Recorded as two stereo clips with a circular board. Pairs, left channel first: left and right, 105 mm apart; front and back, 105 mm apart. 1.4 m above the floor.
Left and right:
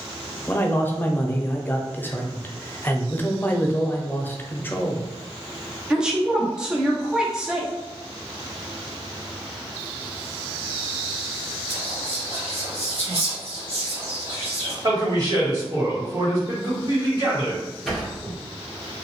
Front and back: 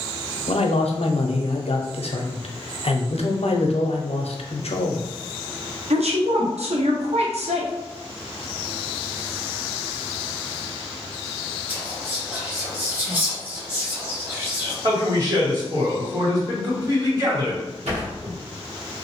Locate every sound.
0.5 s a man speaking: 20° left, 0.5 m
5.9 s a woman speaking: 175° right, 0.8 m
11.7 s whispering: 110° right, 1.1 m
14.8 s a man speaking: 135° right, 1.9 m
17.9 s a sliding door: straight behind, 1.3 m